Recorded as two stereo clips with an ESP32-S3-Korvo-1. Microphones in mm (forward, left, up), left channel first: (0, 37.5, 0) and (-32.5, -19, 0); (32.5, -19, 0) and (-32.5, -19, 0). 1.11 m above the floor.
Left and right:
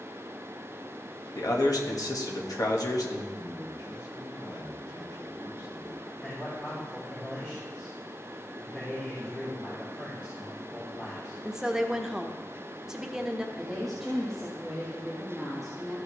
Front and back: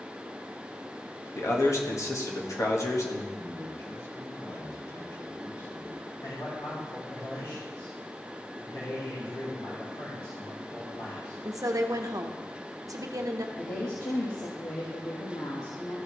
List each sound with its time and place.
1.4 s a man speaking: 35° left, 1.6 m
3.3 s a man speaking: 40° left, 4 m
6.2 s a man speaking: 5° right, 3.5 m
11.4 s a woman speaking: 160° left, 1.0 m
13.6 s a woman speaking: 30° right, 1.5 m